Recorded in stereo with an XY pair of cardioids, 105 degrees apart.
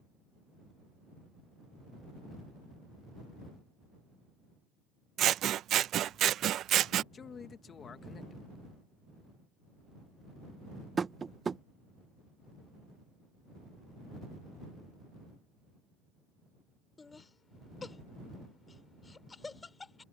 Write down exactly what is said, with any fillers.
Julie, the two are connected.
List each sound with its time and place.
5.2 s scissors: 65° right
7.1 s a man speaking: 45° left
11.0 s tapping: 35° right
17.0 s laughter: 30° left